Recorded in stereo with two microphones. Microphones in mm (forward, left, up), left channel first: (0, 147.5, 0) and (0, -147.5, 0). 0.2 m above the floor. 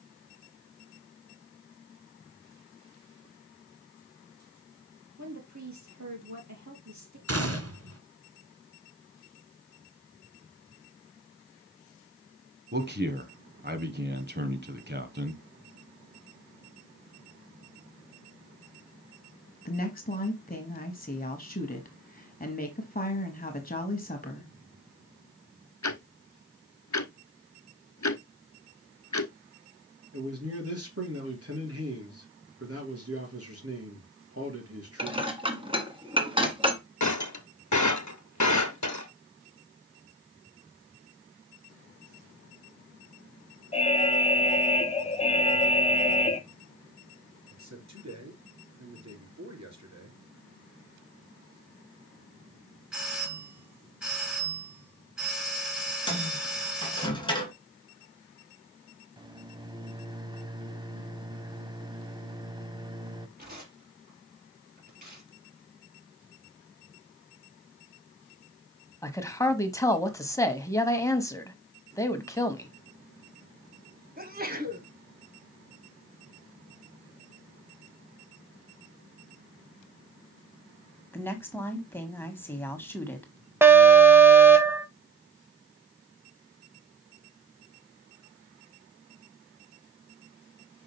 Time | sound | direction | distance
5.2 | a woman speaking | 70° right (ahead or behind) | 4 m
7.3 | a gunshot | 55° right (ahead or behind) | 1.2 m
12.7 | a man speaking | 35° right (ahead or behind) | 1.4 m
19.6 | a woman speaking | 30° left (ahead or behind) | 1.2 m
25.8 | ticking | 70° left (ahead or behind) | 0.9 m
30.1 | a man speaking | 50° right (ahead or behind) | 3.5 m
35.0 | dishes clattering | 20° right (ahead or behind) | 1.4 m
37.0 | breaking glass | 70° left (ahead or behind) | 1.4 m
43.7 | an alarm | 20° left (ahead or behind) | 0.8 m
47.5 | a man speaking | 65° right (ahead or behind) | 4 m
52.9 | a doorbell | centre (ahead or behind) | 6.5 m
56.1 | a microwave | 15° left (ahead or behind) | 2.5 m
59.2 | a microwave | 15° right (ahead or behind) | 0.8 m
63.4 | tearing paper | 30° right (ahead or behind) | 4 m
69.0 | a man speaking | 10° left (ahead or behind) | 1.0 m
74.2 | a sneeze | 30° right (ahead or behind) | 1.6 m
81.1 | a woman speaking | 5° left (ahead or behind) | 1.5 m
83.6 | an alarm | 10° right (ahead or behind) | 0.7 m